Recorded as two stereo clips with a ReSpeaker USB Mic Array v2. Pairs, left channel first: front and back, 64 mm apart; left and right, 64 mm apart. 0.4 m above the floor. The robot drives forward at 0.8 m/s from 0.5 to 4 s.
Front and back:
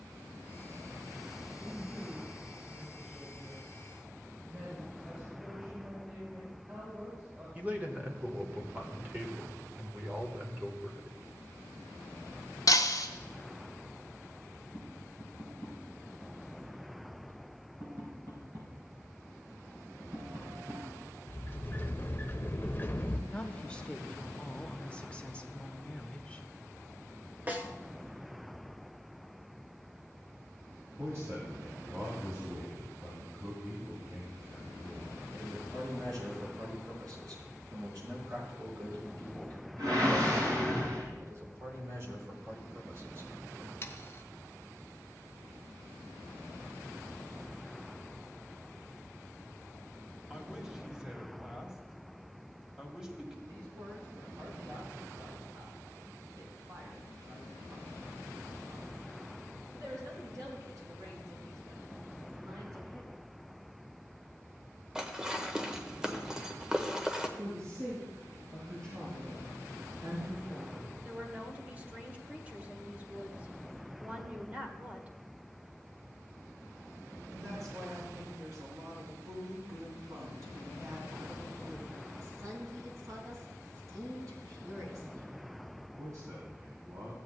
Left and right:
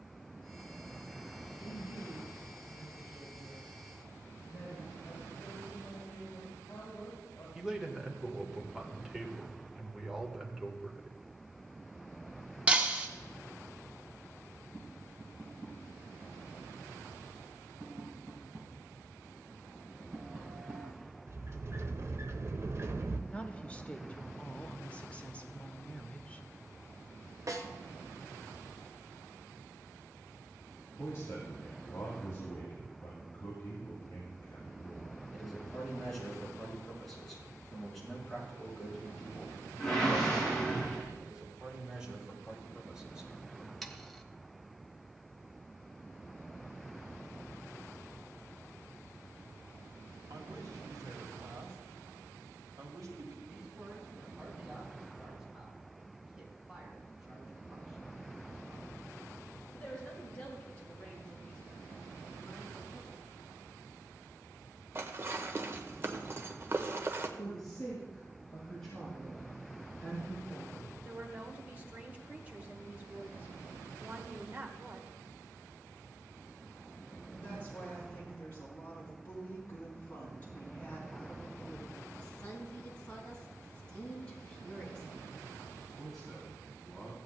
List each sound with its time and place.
1.6 s a woman speaking: 95° left, 3 m; by 7.5 s 130° left, 3.5 m
7.5 s a man speaking: 160° right, 1.2 m
12.7 s breaking glass: 20° right, 0.8 m
14.7 s tapping: 160° right, 5.5 m
21.3 s a sliding door: 55° right, 0.6 m
23.3 s a woman speaking: 50° left, 0.8 m
27.5 s a snare drum: 120° right, 1.1 m
31.0 s a man speaking: 135° left, 2 m
35.3 s a man speaking: 170° left, 5 m
39.8 s a whoosh: 170° left, 3.5 m
41.2 s a man speaking: 165° right, 2 m
43.8 s sawing: straight ahead, 0.7 m
50.3 s a man speaking: 105° right, 1.8 m
53.5 s a man speaking: 170° right, 3 m
59.7 s a woman speaking: 160° left, 4.5 m
65.0 s dishes clattering: 110° right, 0.9 m
67.4 s a woman speaking: 170° left, 4.5 m
71.0 s a woman speaking: 135° right, 1.4 m
77.3 s a woman speaking: 150° left, 3.5 m
82.2 s a woman speaking: 160° left, 3 m
86.0 s a man speaking: 170° left, 2.5 m